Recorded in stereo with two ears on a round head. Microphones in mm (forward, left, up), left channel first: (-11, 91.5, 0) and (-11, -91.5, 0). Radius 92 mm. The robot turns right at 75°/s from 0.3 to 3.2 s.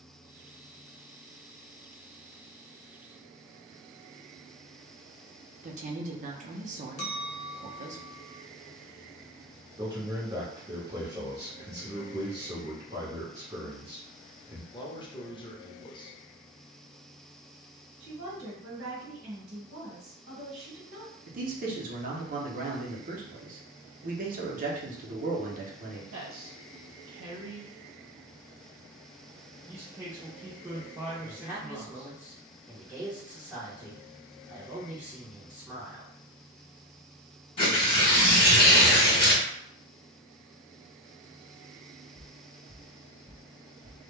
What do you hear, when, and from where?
5.6 s a woman speaking: 35° right (ahead or behind), 0.5 m
7.0 s a clink: 35° left (ahead or behind), 0.8 m
9.8 s a man speaking: 20° right (ahead or behind), 0.8 m
14.7 s a man speaking: 25° left (ahead or behind), 0.6 m
18.0 s a woman speaking: 60° right (ahead or behind), 1.2 m
21.3 s a man speaking: 40° right (ahead or behind), 0.7 m
26.1 s a woman speaking: 70° right (ahead or behind), 0.8 m
29.7 s a man speaking: 15° right (ahead or behind), 0.5 m
31.2 s a man speaking: 5° right (ahead or behind), 0.7 m
37.6 s tearing paper: 30° left (ahead or behind), 1.4 m
42.1 s footsteps: 20° left (ahead or behind), 1.4 m; by 44.1 s 30° right (ahead or behind), 1.8 m